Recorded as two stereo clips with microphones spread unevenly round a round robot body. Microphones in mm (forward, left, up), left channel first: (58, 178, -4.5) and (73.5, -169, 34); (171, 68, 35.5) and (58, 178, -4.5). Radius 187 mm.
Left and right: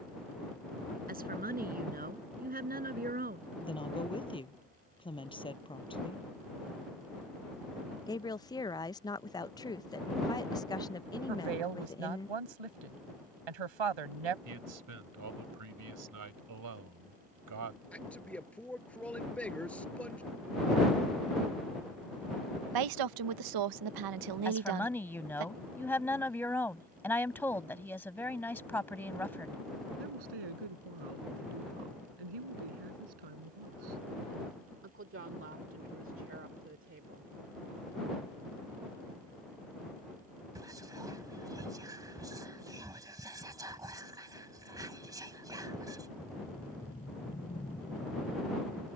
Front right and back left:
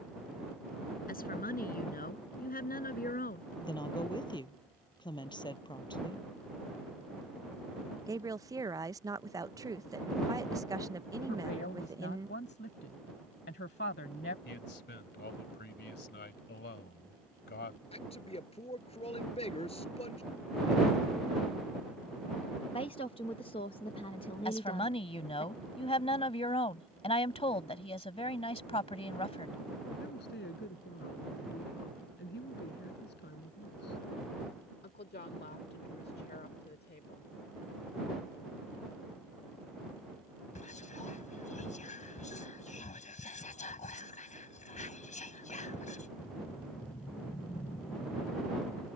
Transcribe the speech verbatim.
As for money, you know, you have none of your own. Then I'll go with you, Clement said promptly. Gabriel theorized, not without truth, that in quiet discussion of any matter within... not once lifted, and her father never... He had spent all the previous night alone. God. And to be a poor, crawling beggar sponge... Based often with the sauce in the pan until nearly done. As for done. money, you know, you have none of your own, and I am told that he has a very nice property in Rufford. That will stay a good while, and he will be half his time with us. Uncle John laughed and drew his chair up to the table.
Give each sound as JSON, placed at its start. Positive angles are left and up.
{"t": 1.1, "sound": "a woman speaking", "azimuth_deg": -20}
{"t": 3.6, "sound": "a woman speaking", "azimuth_deg": 15}
{"t": 8.1, "sound": "a woman speaking", "azimuth_deg": 155}
{"t": 11.3, "sound": "a woman speaking", "azimuth_deg": -100}
{"t": 14.4, "sound": "a man speaking", "azimuth_deg": -50}
{"t": 17.9, "sound": "a man speaking", "azimuth_deg": 5}
{"t": 22.7, "sound": "a woman speaking", "azimuth_deg": -120}
{"t": 24.4, "sound": "a woman speaking", "azimuth_deg": 10}
{"t": 30.0, "sound": "a woman speaking", "azimuth_deg": -80}
{"t": 34.8, "sound": "a woman speaking", "azimuth_deg": -30}
{"t": 40.5, "sound": "whispering", "azimuth_deg": -5}
{"t": 46.2, "sound": "a whoosh", "azimuth_deg": 15}